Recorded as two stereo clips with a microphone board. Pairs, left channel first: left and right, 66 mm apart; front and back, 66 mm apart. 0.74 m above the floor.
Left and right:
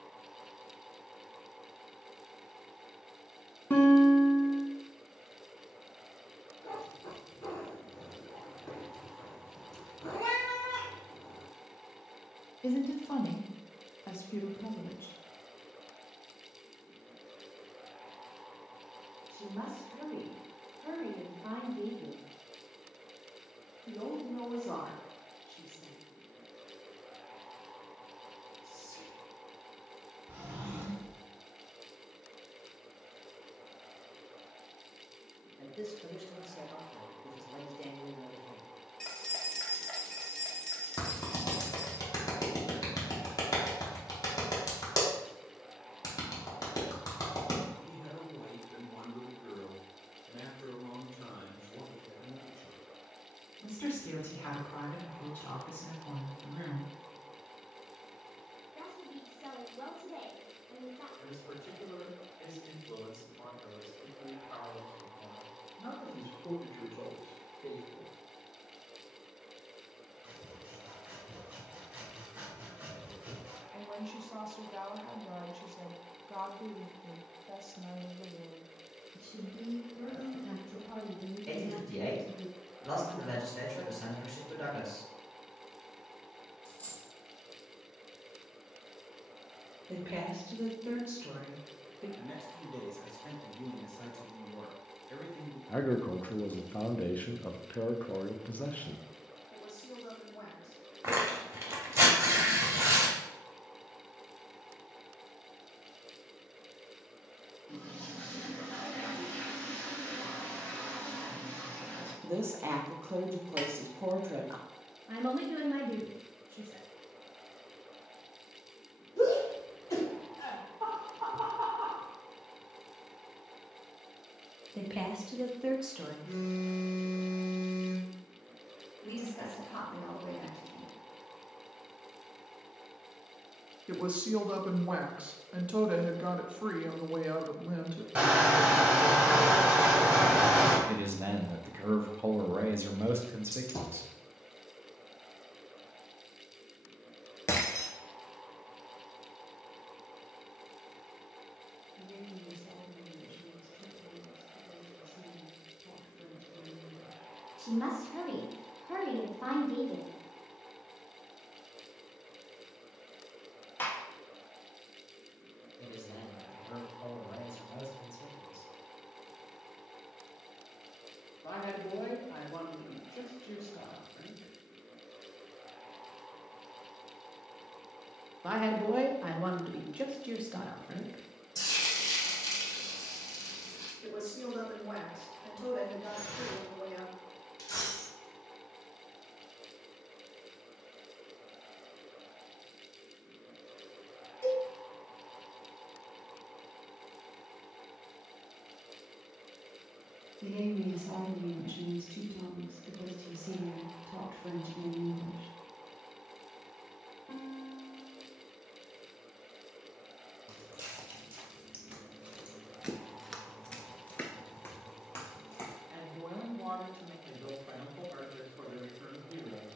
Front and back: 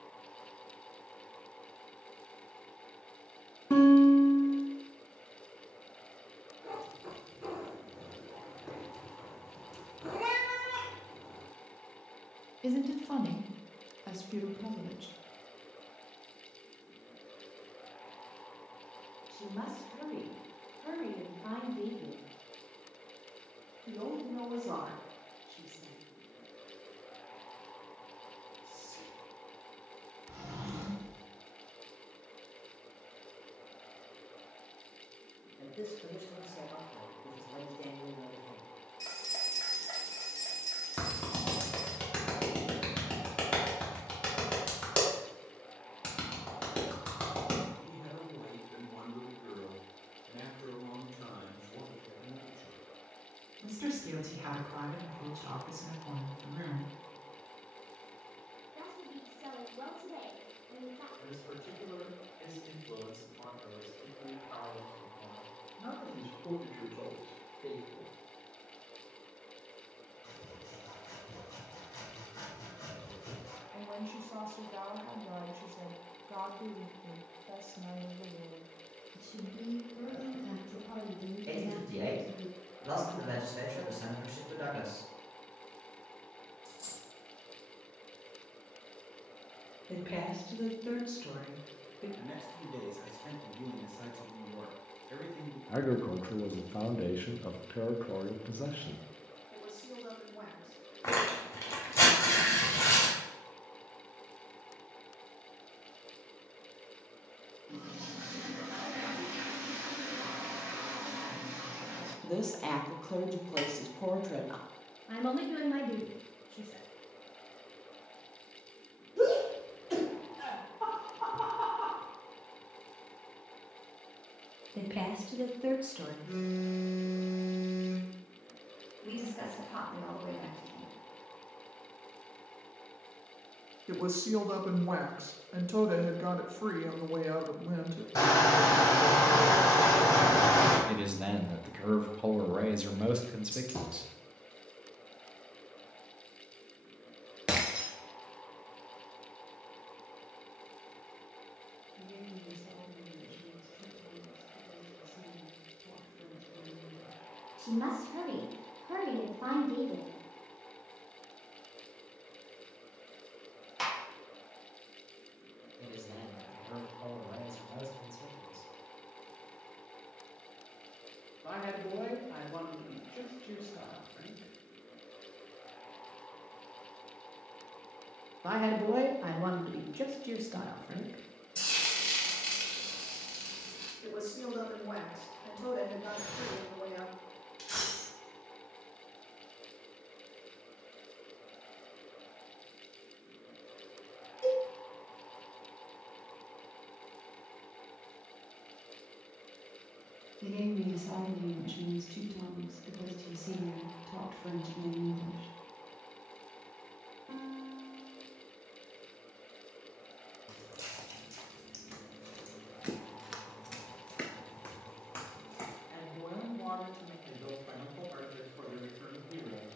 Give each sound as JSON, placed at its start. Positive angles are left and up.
{"t": 3.7, "sound": "a guitar", "azimuth_deg": 35, "distance_m": 1.0}
{"t": 6.6, "sound": "a cat meowing", "azimuth_deg": 95, "distance_m": 1.4}
{"t": 12.6, "sound": "a woman speaking", "azimuth_deg": 95, "distance_m": 0.6}
{"t": 19.3, "sound": "a woman speaking", "azimuth_deg": -70, "distance_m": 1.2}
{"t": 23.9, "sound": "a woman speaking", "azimuth_deg": 165, "distance_m": 0.9}
{"t": 28.6, "sound": "whispering", "azimuth_deg": 55, "distance_m": 1.5}
{"t": 30.3, "sound": "a drawer", "azimuth_deg": -145, "distance_m": 1.3}
{"t": 35.6, "sound": "a man speaking", "azimuth_deg": 0, "distance_m": 0.9}
{"t": 39.0, "sound": "keys jangling", "azimuth_deg": 10, "distance_m": 0.8}
{"t": 41.0, "sound": "a clap", "azimuth_deg": 70, "distance_m": 1.1}
{"t": 47.9, "sound": "a man speaking", "azimuth_deg": 15, "distance_m": 2.0}
{"t": 53.6, "sound": "a woman speaking", "azimuth_deg": 145, "distance_m": 2.0}
{"t": 58.8, "sound": "a woman speaking", "azimuth_deg": -170, "distance_m": 1.0}
{"t": 61.2, "sound": "a man speaking", "azimuth_deg": 40, "distance_m": 2.5}
{"t": 65.8, "sound": "a man speaking", "azimuth_deg": 60, "distance_m": 1.4}
{"t": 70.2, "sound": "sawing", "azimuth_deg": -25, "distance_m": 1.4}
{"t": 73.7, "sound": "a woman speaking", "azimuth_deg": -175, "distance_m": 0.6}
{"t": 79.1, "sound": "a woman speaking", "azimuth_deg": 10, "distance_m": 2.5}
{"t": 81.5, "sound": "a man speaking", "azimuth_deg": 175, "distance_m": 1.5}
{"t": 86.7, "sound": "a dropped coin", "azimuth_deg": 155, "distance_m": 1.4}
{"t": 89.9, "sound": "a woman speaking", "azimuth_deg": -55, "distance_m": 1.2}
{"t": 92.2, "sound": "a man speaking", "azimuth_deg": 155, "distance_m": 1.1}
{"t": 95.7, "sound": "a man speaking", "azimuth_deg": 40, "distance_m": 0.5}
{"t": 99.5, "sound": "a woman speaking", "azimuth_deg": 65, "distance_m": 0.9}
{"t": 101.0, "sound": "tearing paper", "azimuth_deg": -40, "distance_m": 1.1}
{"t": 107.7, "sound": "a toilet flushing", "azimuth_deg": 140, "distance_m": 1.4}
{"t": 112.2, "sound": "a woman speaking", "azimuth_deg": -75, "distance_m": 0.7}
{"t": 113.6, "sound": "a snare drum", "azimuth_deg": -145, "distance_m": 0.7}
{"t": 115.1, "sound": "a woman speaking", "azimuth_deg": -60, "distance_m": 0.6}
{"t": 119.2, "sound": "a shout", "azimuth_deg": 90, "distance_m": 1.9}
{"t": 120.8, "sound": "laughter", "azimuth_deg": -100, "distance_m": 0.5}
{"t": 124.7, "sound": "a woman speaking", "azimuth_deg": -155, "distance_m": 0.8}
{"t": 126.2, "sound": "a phone buzzing", "azimuth_deg": 45, "distance_m": 2.0}
{"t": 129.0, "sound": "a woman speaking", "azimuth_deg": 60, "distance_m": 2.0}
{"t": 133.9, "sound": "a woman speaking", "azimuth_deg": -150, "distance_m": 0.6}
{"t": 138.2, "sound": "crushing", "azimuth_deg": -20, "distance_m": 1.5}
{"t": 140.9, "sound": "a man speaking", "azimuth_deg": -115, "distance_m": 0.5}
{"t": 143.5, "sound": "a gunshot", "azimuth_deg": 65, "distance_m": 0.8}
{"t": 147.5, "sound": "breaking glass", "azimuth_deg": 110, "distance_m": 0.9}
{"t": 152.0, "sound": "a woman speaking", "azimuth_deg": 30, "distance_m": 2.0}
{"t": 157.6, "sound": "a woman speaking", "azimuth_deg": -175, "distance_m": 1.5}
{"t": 163.8, "sound": "a gunshot", "azimuth_deg": 90, "distance_m": 0.6}
{"t": 165.8, "sound": "a man speaking", "azimuth_deg": 135, "distance_m": 1.1}
{"t": 171.4, "sound": "a woman speaking", "azimuth_deg": 65, "distance_m": 1.4}
{"t": 178.4, "sound": "a woman speaking", "azimuth_deg": -155, "distance_m": 0.7}
{"t": 181.6, "sound": "frying", "azimuth_deg": 70, "distance_m": 1.8}
{"t": 184.0, "sound": "a woman speaking", "azimuth_deg": -5, "distance_m": 2.5}
{"t": 186.0, "sound": "dripping", "azimuth_deg": 55, "distance_m": 2.0}
{"t": 187.6, "sound": "a dropped coin", "azimuth_deg": 85, "distance_m": 1.2}
{"t": 194.4, "sound": "a cowbell", "azimuth_deg": 50, "distance_m": 2.5}
{"t": 200.4, "sound": "a woman speaking", "azimuth_deg": -115, "distance_m": 0.9}
{"t": 207.3, "sound": "a guitar", "azimuth_deg": 145, "distance_m": 0.9}
{"t": 210.5, "sound": "footsteps", "azimuth_deg": -140, "distance_m": 1.7}
{"t": 215.9, "sound": "a woman speaking", "azimuth_deg": -30, "distance_m": 1.0}
{"t": 217.2, "sound": "a man speaking", "azimuth_deg": -150, "distance_m": 1.4}